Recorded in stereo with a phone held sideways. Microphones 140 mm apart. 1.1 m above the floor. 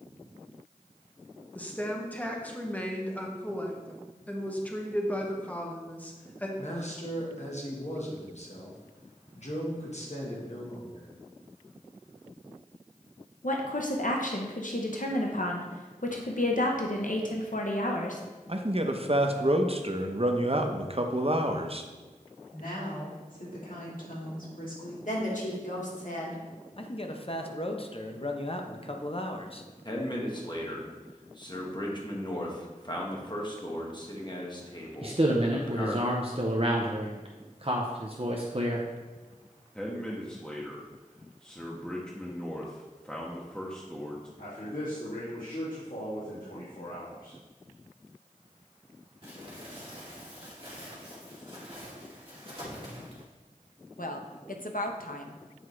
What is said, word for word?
The stamp tax remained uncollected and was treated by the colonists as master as he was of himself. Joan could stand it no longer. What course of action could she determine upon, which could be adopted in eight and forty hours? I can get a fast roadster and run you out in a couple of hours. Now, said the kind tones briskly. Then the chief ghost said, I can get a fast roadster and run you out in a couple of hours. Ten minutes later, Sir Bridgman North found the First Lord sitting at his table. He stood a minute with his arm still around her and coughed, his voice clear. Ten minutes later, Sir Bridgman North found the First Lord. After this, the rain was sure to fall within twenty-four hours. Well, it's about time.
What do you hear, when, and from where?
1.6 s a woman speaking: 10° left (ahead or behind), 0.9 m
6.6 s a man speaking: 55° left (ahead or behind), 1.2 m
13.4 s a woman speaking: 65° left (ahead or behind), 0.7 m
18.5 s a man speaking: 45° right (ahead or behind), 0.6 m
22.5 s a woman speaking: 75° left (ahead or behind), 2.5 m
25.1 s a woman speaking: 65° left (ahead or behind), 1.6 m
26.8 s a man speaking: 40° left (ahead or behind), 0.7 m
29.9 s a man speaking: 30° left (ahead or behind), 1.2 m
35.0 s a man speaking: 45° right (ahead or behind), 0.6 m
39.8 s a man speaking: 5° left (ahead or behind), 0.7 m
44.4 s a man speaking: 80° left, 2 m
49.2 s crumpling: 40° right (ahead or behind), 2 m
54.0 s a woman speaking: 80° left, 0.7 m